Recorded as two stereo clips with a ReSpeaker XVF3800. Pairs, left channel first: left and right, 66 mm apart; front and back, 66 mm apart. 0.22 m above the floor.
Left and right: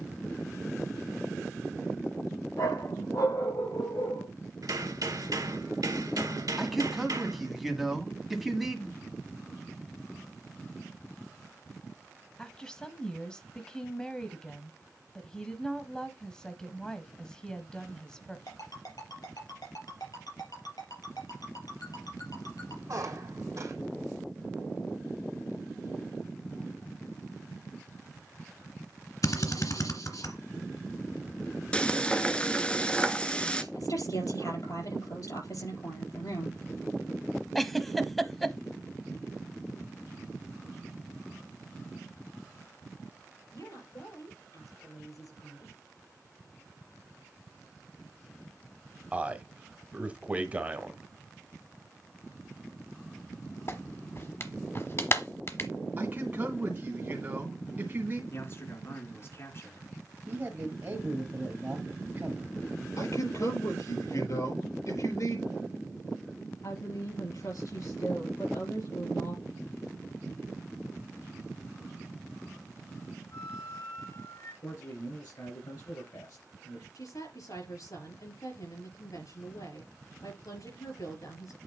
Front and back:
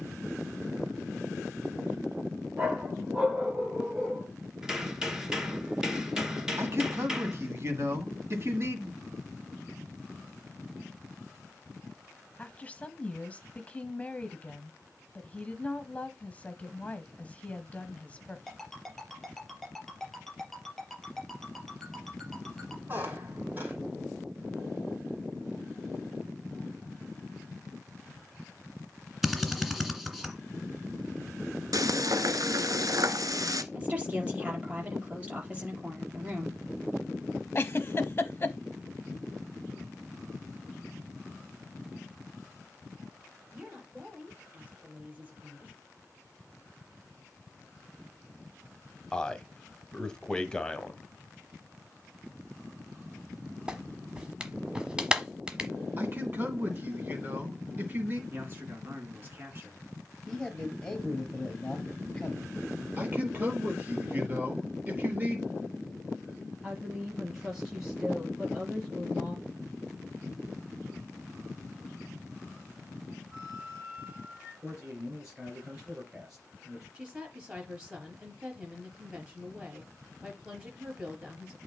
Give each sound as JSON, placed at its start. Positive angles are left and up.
{"t": 2.6, "sound": "a dog barking", "azimuth_deg": 110, "distance_m": 3.0}
{"t": 4.6, "sound": "hammering", "azimuth_deg": -100, "distance_m": 1.9}
{"t": 6.6, "sound": "a man speaking", "azimuth_deg": -175, "distance_m": 1.9}
{"t": 12.4, "sound": "a woman speaking", "azimuth_deg": 30, "distance_m": 1.0}
{"t": 18.5, "sound": "a ringtone", "azimuth_deg": 85, "distance_m": 3.5}
{"t": 22.9, "sound": "a squeak", "azimuth_deg": -120, "distance_m": 2.5}
{"t": 29.2, "sound": "a drill", "azimuth_deg": 95, "distance_m": 1.9}
{"t": 31.7, "sound": "frying", "azimuth_deg": 165, "distance_m": 0.8}
{"t": 33.7, "sound": "a woman speaking", "azimuth_deg": 110, "distance_m": 5.5}
{"t": 37.5, "sound": "a giggle", "azimuth_deg": 5, "distance_m": 0.7}
{"t": 43.5, "sound": "a woman speaking", "azimuth_deg": 115, "distance_m": 6.5}
{"t": 49.1, "sound": "a man speaking", "azimuth_deg": -60, "distance_m": 1.0}
{"t": 53.7, "sound": "a clap", "azimuth_deg": 110, "distance_m": 1.2}
{"t": 56.0, "sound": "a man speaking", "azimuth_deg": -135, "distance_m": 2.5}
{"t": 58.3, "sound": "a man speaking", "azimuth_deg": 130, "distance_m": 3.0}
{"t": 60.3, "sound": "a man speaking", "azimuth_deg": -70, "distance_m": 1.2}
{"t": 63.0, "sound": "a man speaking", "azimuth_deg": 115, "distance_m": 4.0}
{"t": 66.6, "sound": "a woman speaking", "azimuth_deg": 100, "distance_m": 4.5}
{"t": 73.3, "sound": "a flute", "azimuth_deg": 120, "distance_m": 3.0}
{"t": 74.6, "sound": "a man speaking", "azimuth_deg": 105, "distance_m": 3.0}
{"t": 77.0, "sound": "a woman speaking", "azimuth_deg": 105, "distance_m": 5.5}